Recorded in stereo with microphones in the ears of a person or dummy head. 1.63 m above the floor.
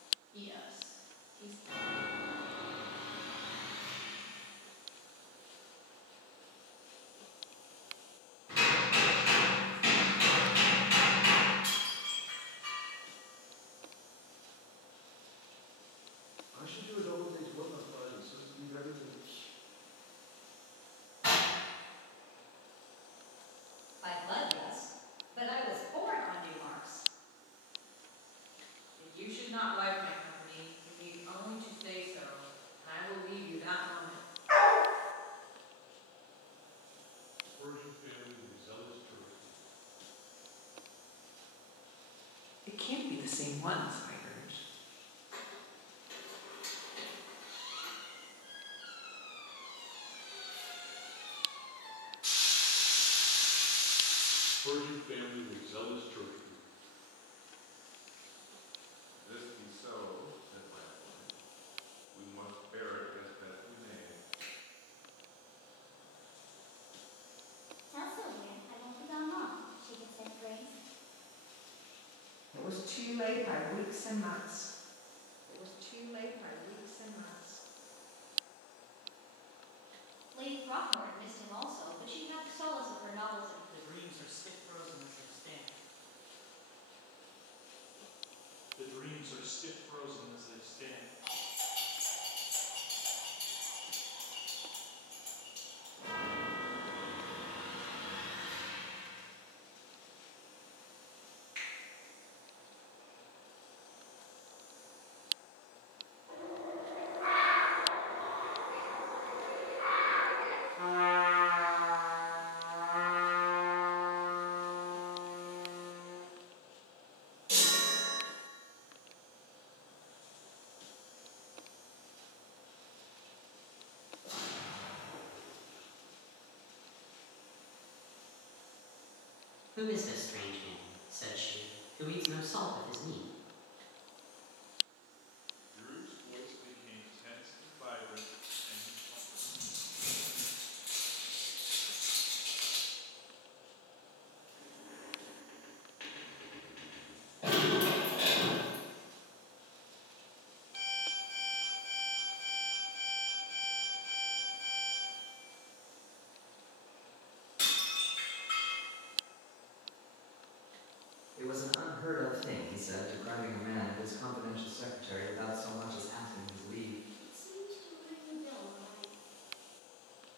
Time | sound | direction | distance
0.3 | a woman speaking | 20° right (ahead or behind) | 1.1 m
1.6 | a chime | 15° right (ahead or behind) | 1.4 m
8.5 | hammering | 20° right (ahead or behind) | 1.3 m
11.6 | dishes clattering | 15° right (ahead or behind) | 1.5 m
16.5 | a man speaking | 30° right (ahead or behind) | 1.0 m
19.2 | whispering | 10° right (ahead or behind) | 0.7 m
21.2 | knocking | 60° right (ahead or behind) | 1.5 m
24.0 | a woman speaking | 80° right | 1.1 m
29.0 | a woman speaking | 60° right (ahead or behind) | 1.1 m
34.5 | a dog barking | 5° right (ahead or behind) | 1.6 m
37.6 | a man speaking | 80° right | 1.3 m
42.7 | a woman speaking | 15° left (ahead or behind) | 0.5 m
45.3 | a squeak | 30° left (ahead or behind) | 0.7 m
52.2 | frying | 15° right (ahead or behind) | 1.2 m
54.6 | a man speaking | centre (ahead or behind) | 1.1 m
59.2 | a man speaking | 70° right (ahead or behind) | 0.7 m
64.4 | a finger snap | 60° right (ahead or behind) | 1.5 m
67.9 | a woman speaking | 20° left (ahead or behind) | 0.7 m
72.5 | a woman speaking | 65° left (ahead or behind) | 1.0 m
75.5 | a woman speaking | 35° right (ahead or behind) | 0.5 m
80.3 | a woman speaking | 25° right (ahead or behind) | 0.7 m
83.7 | a man speaking | 50° right (ahead or behind) | 1.2 m
88.8 | a man speaking | 5° left (ahead or behind) | 1.0 m
91.2 | cutlery clinking | 25° right (ahead or behind) | 1.5 m
96.0 | a chime | 50° right (ahead or behind) | 0.6 m
101.5 | a finger snap | 50° right (ahead or behind) | 1.1 m
106.3 | a bird | 15° right (ahead or behind) | 0.8 m
110.8 | a trumpet | 50° right (ahead or behind) | 1.9 m
117.5 | a chime | 45° right (ahead or behind) | 0.6 m
124.2 | an explosion | 30° left (ahead or behind) | 0.7 m
129.8 | a man speaking | 70° right (ahead or behind) | 1.1 m
135.7 | a man speaking | centre (ahead or behind) | 0.6 m
138.2 | crumpling | 5° right (ahead or behind) | 1.4 m
144.5 | a squeak | 10° left (ahead or behind) | 0.8 m
147.4 | dripping | 15° right (ahead or behind) | 1.4 m
150.7 | an alarm clock | 10° right (ahead or behind) | 1.3 m
157.6 | dishes clattering | 45° left (ahead or behind) | 0.9 m
161.4 | a man speaking | 30° right (ahead or behind) | 0.6 m
167.2 | a woman speaking | 55° right (ahead or behind) | 1.1 m